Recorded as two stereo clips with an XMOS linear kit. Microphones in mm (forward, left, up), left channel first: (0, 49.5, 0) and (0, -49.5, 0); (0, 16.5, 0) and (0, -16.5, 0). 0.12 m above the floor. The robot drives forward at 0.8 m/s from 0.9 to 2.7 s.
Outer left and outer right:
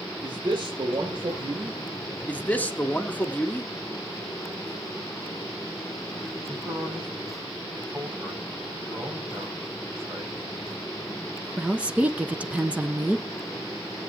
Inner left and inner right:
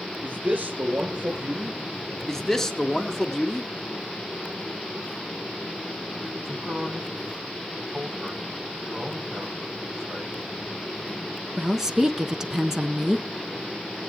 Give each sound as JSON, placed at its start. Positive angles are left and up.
{"t": 0.2, "sound": "a man speaking", "side_deg": -55, "distance_m": 3.0}
{"t": 2.3, "sound": "a man speaking", "side_deg": 15, "distance_m": 1.6}
{"t": 6.4, "sound": "a man speaking", "side_deg": -20, "distance_m": 6.5}
{"t": 11.6, "sound": "a woman speaking", "side_deg": -15, "distance_m": 1.1}